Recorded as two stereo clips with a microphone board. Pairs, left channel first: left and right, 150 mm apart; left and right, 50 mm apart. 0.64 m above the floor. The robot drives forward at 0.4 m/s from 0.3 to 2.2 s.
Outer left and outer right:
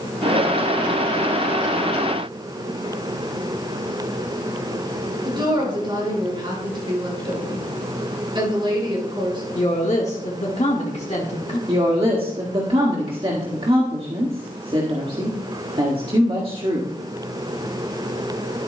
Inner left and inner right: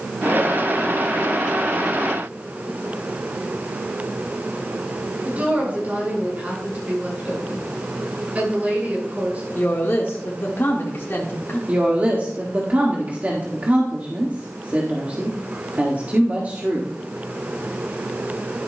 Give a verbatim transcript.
The door of the dining room happened to be left open. And the lady, of course... Your list of the common extent of, your list of the common extent of accomplishments, said Darcy, has too much truth.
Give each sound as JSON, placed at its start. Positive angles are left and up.
{"t": 5.2, "sound": "a woman speaking", "side_deg": -35, "distance_m": 5.5}
{"t": 9.6, "sound": "a woman speaking", "side_deg": 50, "distance_m": 1.4}
{"t": 11.7, "sound": "a woman speaking", "side_deg": -35, "distance_m": 1.5}